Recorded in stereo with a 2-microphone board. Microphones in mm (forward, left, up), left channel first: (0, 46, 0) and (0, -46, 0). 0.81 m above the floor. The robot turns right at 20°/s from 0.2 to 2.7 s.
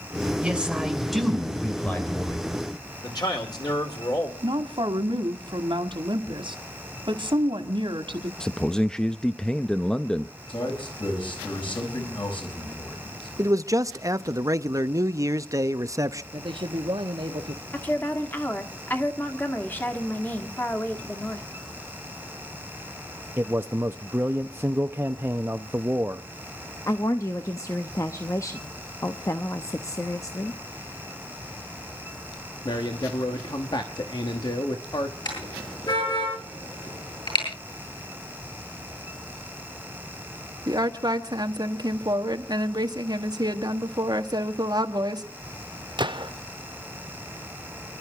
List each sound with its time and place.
0.4 s a man speaking: 15° right, 3 m; by 2.5 s 25° left, 3 m
3.0 s a man speaking: 45° left (ahead or behind), 3 m
4.4 s a woman speaking: 60° right (ahead or behind), 1.8 m
8.4 s a man speaking: 5° left (ahead or behind), 0.6 m
10.5 s a man speaking: 60° left (ahead or behind), 5 m
13.4 s a man speaking: 35° right (ahead or behind), 0.7 m
16.3 s a man speaking: 65° right (ahead or behind), 1.4 m
17.7 s a woman speaking: 20° left (ahead or behind), 1.9 m
23.4 s a man speaking: 20° right (ahead or behind), 0.6 m
26.9 s a woman speaking: 35° left (ahead or behind), 0.8 m
32.6 s a man speaking: 50° left (ahead or behind), 1.2 m
35.2 s a car horn: 55° left (ahead or behind), 9.5 m
40.7 s a woman speaking: 45° right (ahead or behind), 1.4 m
46.0 s a gunshot: 55° right (ahead or behind), 0.7 m